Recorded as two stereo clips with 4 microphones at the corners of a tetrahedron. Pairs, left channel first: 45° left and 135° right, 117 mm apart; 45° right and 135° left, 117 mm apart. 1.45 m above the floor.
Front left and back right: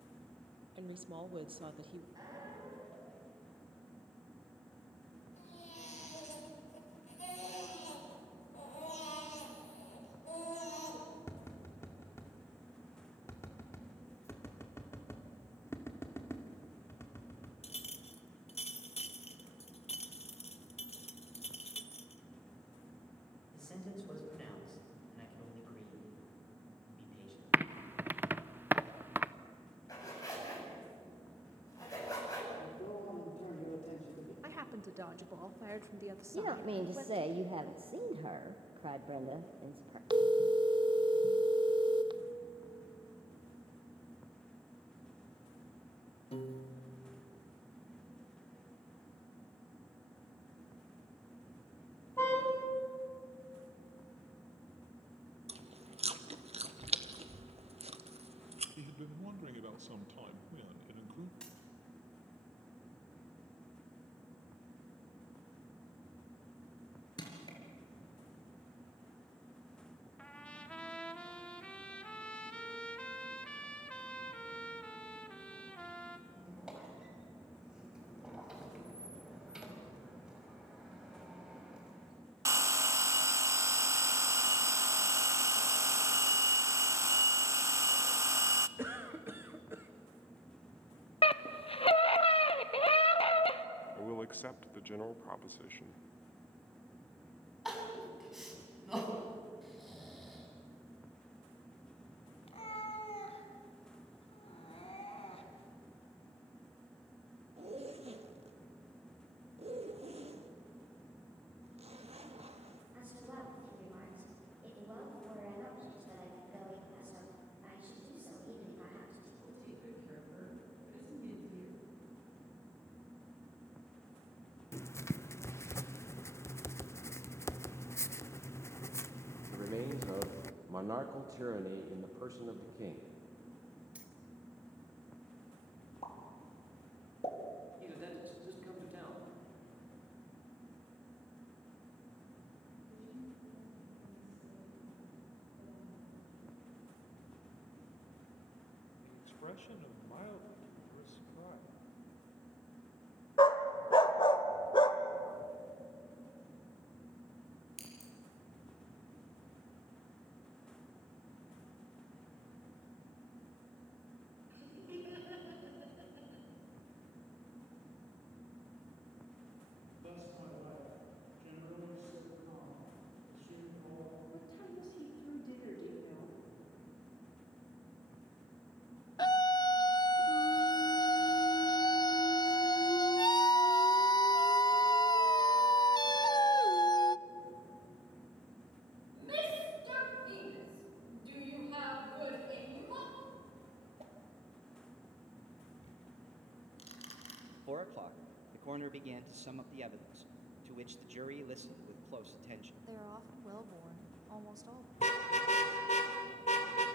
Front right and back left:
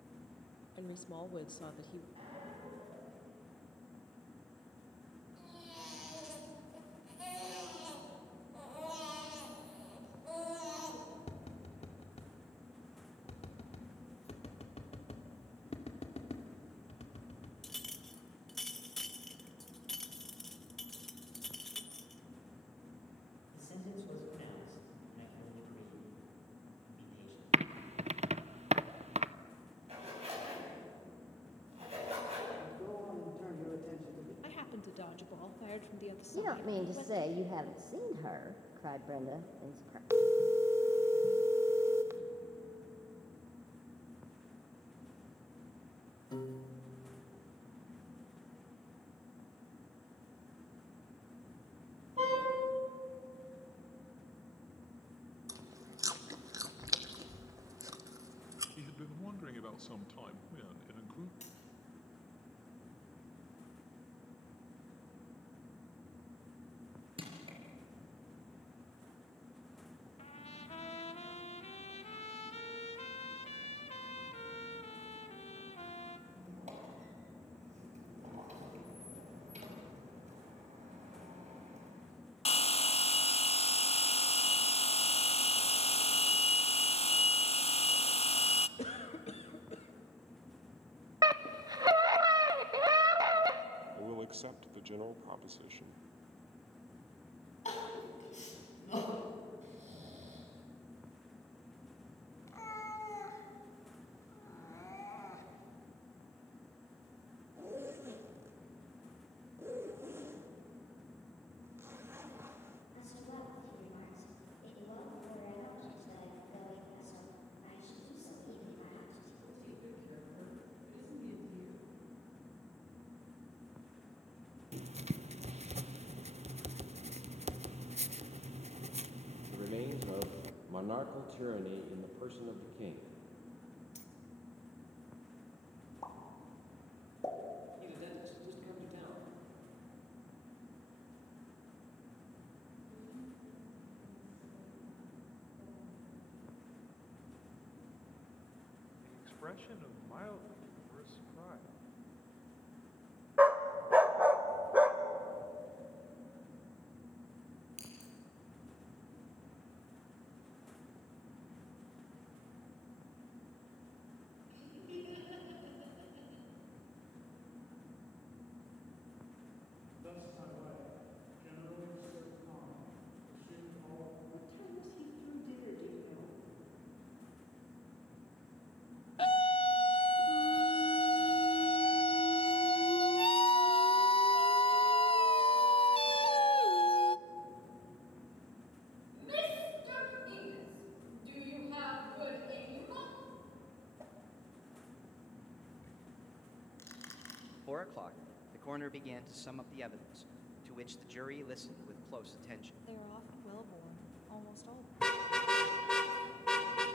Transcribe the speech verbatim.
Henry Smallwood saw that he... The sentence was pronounced, and I fully agree. Be patient. I happened to dodge a ball fired from the other side. You don't mean to say you haven't seen her, cried Brenda in surprise. He had been wondering about some time when, in a group... accept the general proposition. Of monarchical tyranny in the person of the king. He's a dentist, just come to town. The expression of mild surprise. Four o'clock, the coroner began to sum up the evidence, to which the jury listened with close attention. They are often well-born, almost all.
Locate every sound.
0.8 s a woman speaking: 95° right, 1.0 m
2.1 s a squeak: 170° left, 6 m
5.4 s a baby crying: 50° left, 6 m
11.3 s tapping: 20° right, 2 m
17.6 s a clink: 45° left, 1.2 m
23.5 s a man speaking: 40° right, 7 m
27.5 s typing on a keyboard: 155° left, 0.5 m
29.9 s a zipper: 105° left, 9.5 m
32.6 s a man speaking: 40° left, 3.5 m
34.4 s a woman speaking: 70° right, 1.6 m
36.3 s a woman speaking: 170° right, 1.0 m
40.1 s a phone ringing: 165° right, 0.9 m
46.3 s a piano: 10° left, 1.4 m
52.2 s a car horn: 115° left, 6 m
55.5 s chewing: 165° right, 1.2 m
58.8 s a man speaking: 125° right, 1.3 m
61.4 s a dropped coin: 40° right, 4.5 m
67.2 s crushing: 95° left, 4.5 m
70.2 s a trumpet: 35° right, 1.5 m
76.3 s a squeak: 140° left, 6 m
82.5 s a bell: 70° right, 0.6 m
88.8 s a cough: 65° right, 1.2 m
91.2 s a scream: 80° left, 0.6 m
94.0 s a man speaking: 120° left, 0.6 m
97.7 s crying: 50° right, 6.5 m
99.6 s snoring: 135° left, 5.5 m
102.4 s a cat meowing: 20° left, 3 m
107.6 s a zipper: 155° right, 1.6 m
112.9 s a woman speaking: 60° right, 6.5 m
119.4 s a woman speaking: 155° left, 8.5 m
124.7 s writing: 110° left, 0.6 m
129.5 s a man speaking: 165° left, 1.3 m
133.9 s keys jangling: 55° right, 2.5 m
136.0 s a pop: 15° left, 3.5 m
137.8 s a man speaking: 150° left, 4.5 m
142.9 s a woman speaking: 150° right, 7 m
149.0 s a man speaking: 35° left, 1.6 m
153.4 s a dog barking: 65° left, 1.6 m
157.8 s scissors: 135° left, 7.5 m
164.5 s laughter: 155° left, 8.5 m
170.0 s a man speaking: 150° right, 5.5 m
174.3 s a woman speaking: 5° right, 4.5 m
179.2 s a scream: 10° right, 0.7 m
189.2 s a shout: straight behind, 9 m
194.0 s a whoosh: 160° right, 2.5 m
195.8 s ticking: 25° left, 3.5 m
197.5 s a man speaking: 135° right, 1.0 m
202.9 s a woman speaking: 75° right, 1.5 m
204.9 s a car horn: 40° left, 3.5 m